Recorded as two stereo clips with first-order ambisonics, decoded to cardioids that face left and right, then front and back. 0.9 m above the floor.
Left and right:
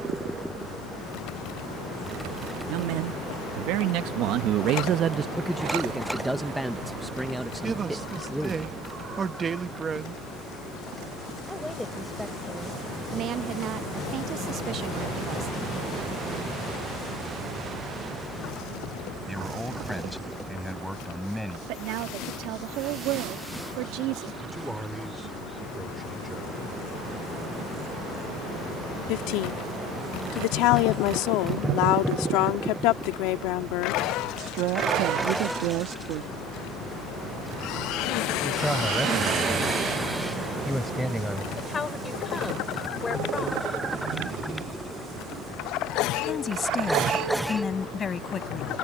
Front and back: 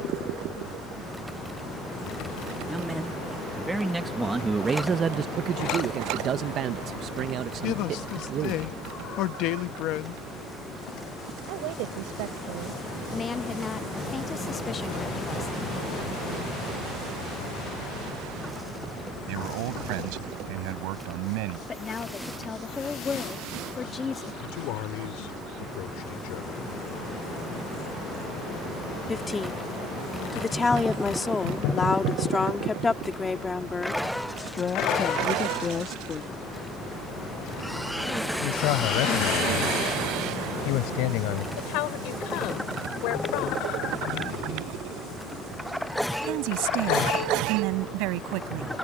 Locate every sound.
2.7 s a man speaking: 95° right; by 5.3 s 145° right
5.4 s a man speaking: 175° right
7.6 s a man speaking: 20° right
11.5 s a woman speaking: 175° left
13.1 s a woman speaking: 60° right
19.3 s a man speaking: straight behind
21.7 s a woman speaking: 70° right
24.4 s a man speaking: 5° right
29.1 s a woman speaking: 75° left
34.4 s a woman speaking: 65° right
38.4 s a man speaking: straight ahead
41.6 s a woman speaking: 20° left
46.2 s a woman speaking: 160° left